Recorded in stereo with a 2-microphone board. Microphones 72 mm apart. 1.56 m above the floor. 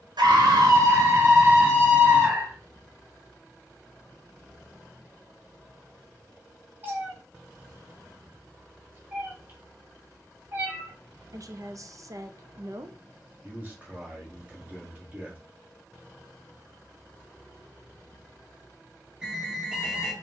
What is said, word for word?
And she has said no? He was tried and condemned to death.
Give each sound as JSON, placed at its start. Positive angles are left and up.
{"t": 0.2, "sound": "a scream", "side_deg": -80, "distance_m": 0.8}
{"t": 6.8, "sound": "a cat meowing", "side_deg": -30, "distance_m": 1.1}
{"t": 11.3, "sound": "a woman speaking", "side_deg": -50, "distance_m": 0.6}
{"t": 13.4, "sound": "a man speaking", "side_deg": -25, "distance_m": 1.5}
{"t": 19.2, "sound": "an alarm", "side_deg": -10, "distance_m": 1.4}